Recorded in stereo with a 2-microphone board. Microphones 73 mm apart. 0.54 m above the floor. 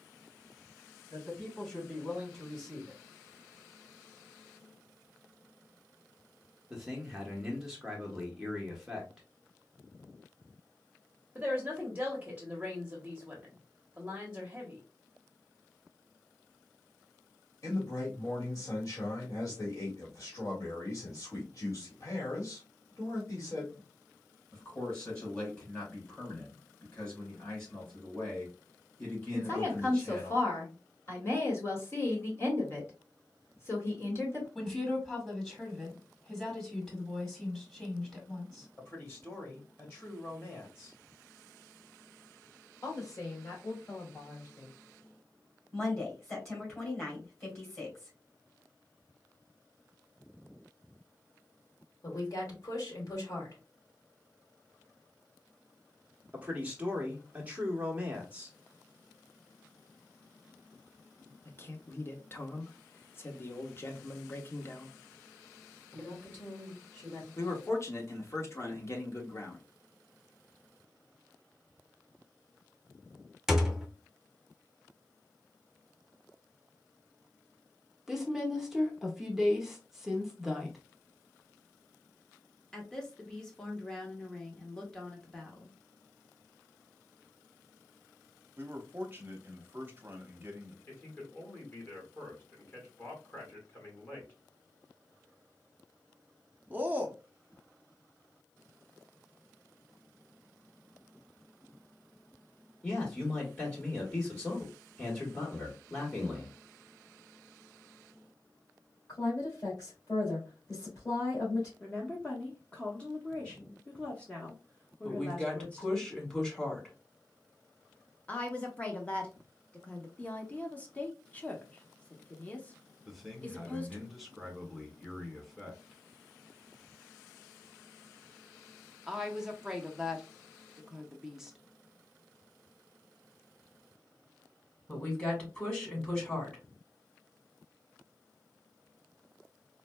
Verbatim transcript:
that the people should be willing to receive it. The thing had an indescribably eerie effect. But there is nothing delicate in the reins of these women. The lines are heavy. In the bright morning sunshine, as they ate of the strawberries and sweet juicy pears, Dorothy said, "Of course, such a lake cannot be permanent, because when the ice melted away, it again Since I have come so far, I may as well see the end of it." So he entered the... When Fyodor Pavlovich heard of it, his attitude to the boy seemed changed at once. A pretty story, a true romance. All the same, that old fellow bothers me. Monday, September twenty-ninth, fifty-six. But we've got to push and push hard. A pretty story, a true romance. I can't read it, Tom, said the old gentleman, breaking down. You like the tune? She liked we were fortunate in the first run in getting good ground. This minister a few days since died. At this, the bees formed round in a ring and looked on at the battle. We were fortunate in the first run in getting... If he could only be there first and catch Bob Cratchit coming late. Oh! Yes, you might fetch me a piece of soap, answered Butler, laughingly. Climate affects further the supply of material. Remember, Bunny, calm deliberation. Your gloves now. But we've got to push and push hard. I was afraid of that, declared the idea of a state church, said Phineas. The thing had an indescribably eerie effect. I was afraid of that, declared the beast. But we've got to push and push hard.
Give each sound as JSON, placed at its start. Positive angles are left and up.
{"t": 1.1, "sound": "a man speaking", "side_deg": 20, "distance_m": 1.7}
{"t": 6.7, "sound": "a man speaking", "side_deg": -5, "distance_m": 0.8}
{"t": 11.3, "sound": "a woman speaking", "side_deg": -15, "distance_m": 1.1}
{"t": 17.6, "sound": "a man speaking", "side_deg": 45, "distance_m": 1.6}
{"t": 24.5, "sound": "a man speaking", "side_deg": 30, "distance_m": 2.5}
{"t": 29.3, "sound": "a woman speaking", "side_deg": 40, "distance_m": 1.5}
{"t": 34.5, "sound": "a woman speaking", "side_deg": 10, "distance_m": 1.6}
{"t": 38.8, "sound": "a man speaking", "side_deg": 30, "distance_m": 1.8}
{"t": 42.8, "sound": "a woman speaking", "side_deg": 45, "distance_m": 2.5}
{"t": 45.7, "sound": "a woman speaking", "side_deg": 35, "distance_m": 2.5}
{"t": 52.0, "sound": "a woman speaking", "side_deg": 50, "distance_m": 1.8}
{"t": 56.3, "sound": "a man speaking", "side_deg": -20, "distance_m": 1.0}
{"t": 61.5, "sound": "a man speaking", "side_deg": 35, "distance_m": 0.8}
{"t": 65.9, "sound": "a woman speaking", "side_deg": 30, "distance_m": 2.0}
{"t": 67.4, "sound": "a man speaking", "side_deg": 40, "distance_m": 1.0}
{"t": 73.5, "sound": "a thud", "side_deg": -5, "distance_m": 0.6}
{"t": 78.1, "sound": "a woman speaking", "side_deg": -5, "distance_m": 0.8}
{"t": 82.7, "sound": "a woman speaking", "side_deg": 10, "distance_m": 1.0}
{"t": 88.6, "sound": "a man speaking", "side_deg": -30, "distance_m": 0.9}
{"t": 90.9, "sound": "a man speaking", "side_deg": 35, "distance_m": 1.7}
{"t": 96.7, "sound": "a man speaking", "side_deg": -20, "distance_m": 0.7}
{"t": 102.8, "sound": "a man speaking", "side_deg": 10, "distance_m": 1.4}
{"t": 109.1, "sound": "a woman speaking", "side_deg": 40, "distance_m": 2.0}
{"t": 111.8, "sound": "a woman speaking", "side_deg": 15, "distance_m": 0.8}
{"t": 115.0, "sound": "a woman speaking", "side_deg": 15, "distance_m": 1.9}
{"t": 118.3, "sound": "a woman speaking", "side_deg": 20, "distance_m": 0.6}
{"t": 120.2, "sound": "a woman speaking", "side_deg": 20, "distance_m": 0.8}
{"t": 123.0, "sound": "a man speaking", "side_deg": 0, "distance_m": 1.2}
{"t": 129.1, "sound": "a woman speaking", "side_deg": -5, "distance_m": 0.6}
{"t": 134.9, "sound": "a woman speaking", "side_deg": 25, "distance_m": 2.0}